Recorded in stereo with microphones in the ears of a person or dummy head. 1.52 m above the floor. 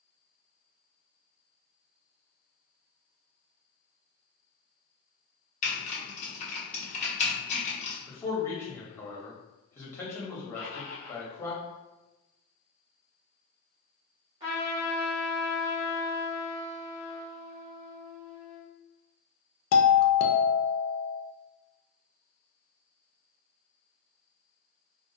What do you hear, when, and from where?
5.6 s typing on a keyboard: 40° left (ahead or behind), 0.9 m
8.1 s a man speaking: 15° left (ahead or behind), 0.7 m
10.5 s a bird: 25° right (ahead or behind), 1.0 m
14.4 s a trumpet: 25° right (ahead or behind), 1.3 m
19.7 s a doorbell: 70° left (ahead or behind), 0.5 m